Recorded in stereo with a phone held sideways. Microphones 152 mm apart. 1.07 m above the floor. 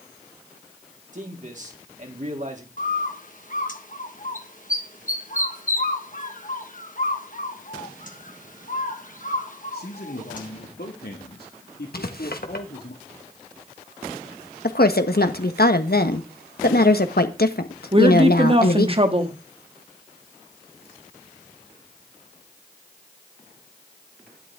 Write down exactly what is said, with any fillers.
seeing this and realizing seasoning bone with both hands, he put forth all his... Of course, it was not to be thought of then, but matters are quite different. We're you know, deep now, enough in trouble.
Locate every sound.
1.1 s a man speaking: 50° right (ahead or behind), 3 m
2.8 s a bird: 55° left (ahead or behind), 1.5 m
9.7 s a man speaking: 80° left, 2 m
11.9 s writing: 75° left (ahead or behind), 1.6 m
14.6 s a woman speaking: 75° left (ahead or behind), 1.2 m
17.9 s a woman speaking: 35° right (ahead or behind), 1.7 m